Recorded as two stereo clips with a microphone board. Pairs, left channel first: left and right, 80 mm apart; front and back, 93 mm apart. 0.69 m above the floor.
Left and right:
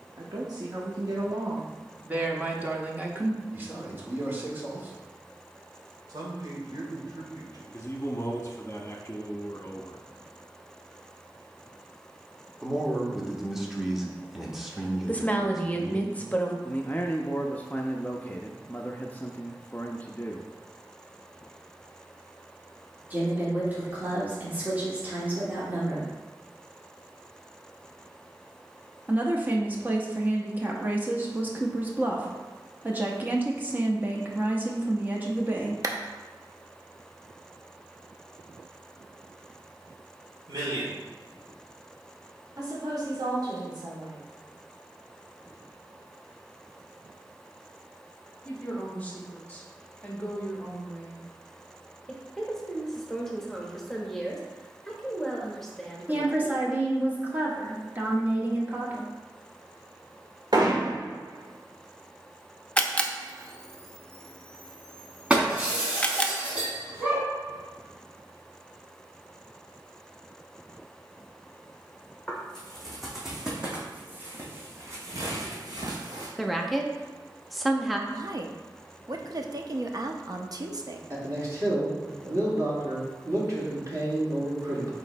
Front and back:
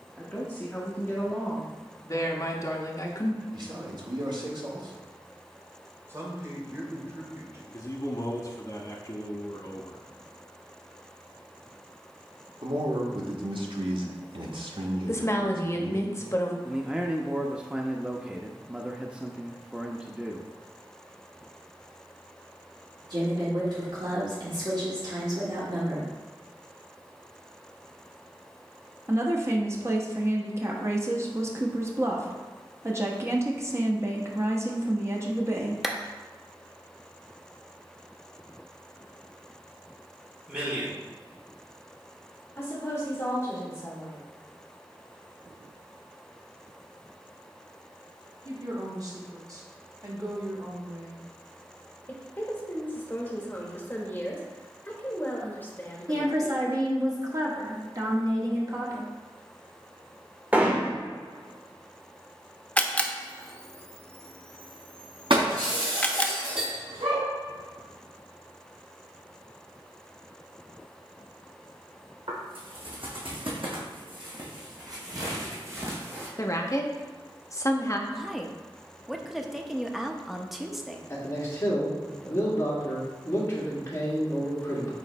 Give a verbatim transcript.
I don't see how we can get along. There, my darling, I couldn't... Besides, we are six also. Some paid dearly tribute to his evil modes for that after the war were over. The more with its mysteries and its strange... This malady admits but... When the ironing board was finally located, Mother had something for him to do. Jim had been whipped with clubs and switches times without number. Another famous place for handicap races was Cooper's Bluff, a gigantic sandbank rising from the edge of the bay. Million. I suppose he's altered in some way. Keep your own secrets and go your own way. If it's been Missus Thornton's home for some years, I can well understand. The Empress Irene was clever, dominating and coddling. The racket? Somehow. Why? What could have taken you out on Tuesday? At the next hill, the little doctor looked at the companion over critically.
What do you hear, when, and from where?
0.2 s a woman speaking: 65° right, 0.9 m
2.0 s a woman speaking: 30° right, 0.9 m
3.5 s a man speaking: 150° right, 1.7 m
6.1 s a man speaking: 120° right, 2 m
7.7 s a man speaking: 35° left, 0.9 m
12.6 s a man speaking: 175° right, 1.3 m
15.1 s a woman speaking: 30° left, 0.8 m
16.6 s a man speaking: 115° left, 0.5 m
23.1 s a woman speaking: 155° right, 1.8 m
29.1 s a woman speaking: 145° right, 1.0 m
35.8 s a clap: 95° right, 0.7 m
40.5 s a man speaking: 105° right, 2 m
42.6 s a woman speaking: 60° right, 1.6 m
48.5 s a woman speaking: 155° left, 1.1 m
52.1 s a woman speaking: 10° left, 1.1 m
56.1 s a woman speaking: 150° right, 1.5 m
60.5 s hammering: 110° right, 1.8 m
62.8 s a camera shutter: 45° left, 0.7 m
65.3 s breaking glass: 165° right, 3 m
72.3 s footsteps: 170° left, 2.5 m; by 76.3 s 115° right, 2.5 m
76.4 s a woman speaking: straight ahead, 0.8 m
78.1 s a woman speaking: 95° right, 0.7 m
81.1 s a man speaking: 60° right, 2.5 m